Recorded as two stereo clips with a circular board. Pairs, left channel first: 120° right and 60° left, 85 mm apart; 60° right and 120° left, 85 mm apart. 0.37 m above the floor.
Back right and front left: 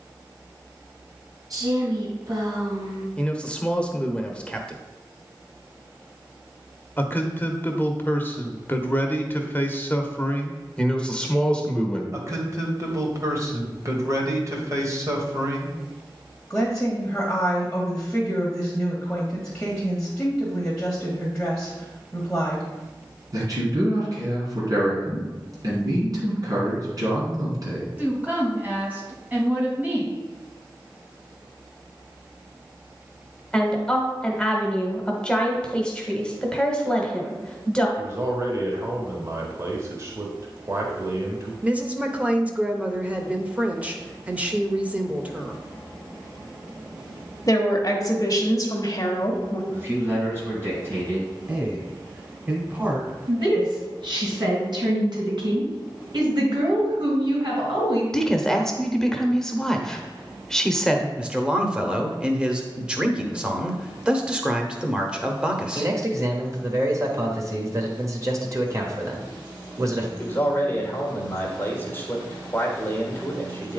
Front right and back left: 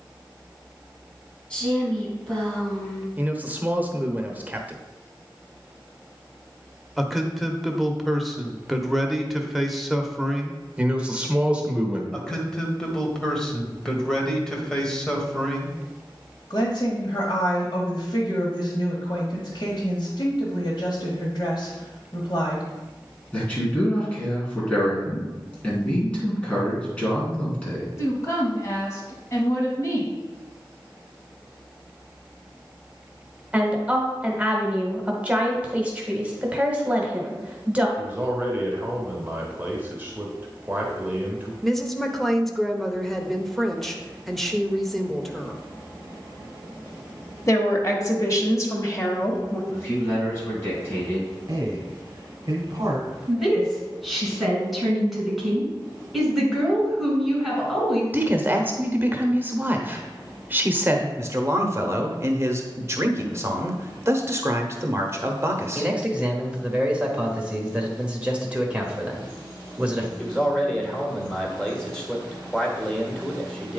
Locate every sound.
1.5 s a woman speaking: 20° left, 2.5 m
3.2 s a man speaking: 170° left, 0.9 m
7.0 s a man speaking: 150° right, 0.9 m
10.8 s a man speaking: 175° left, 1.1 m
12.1 s a man speaking: 20° left, 1.6 m
16.5 s a woman speaking: 45° right, 1.5 m
23.3 s a man speaking: 15° left, 3.5 m
28.0 s a woman speaking: 10° right, 2.5 m
33.5 s a woman speaking: 175° left, 1.4 m
38.0 s a man speaking: 70° left, 1.3 m
41.6 s a woman speaking: 20° left, 0.8 m
47.5 s a woman speaking: 95° right, 1.2 m
49.7 s a man speaking: straight ahead, 3.5 m
51.5 s a man speaking: 115° left, 1.4 m
53.3 s a woman speaking: 30° left, 3 m
58.1 s a woman speaking: 160° left, 0.9 m
61.2 s a man speaking: 125° left, 1.0 m
65.8 s a man speaking: 50° left, 1.3 m
70.2 s a man speaking: 125° right, 1.5 m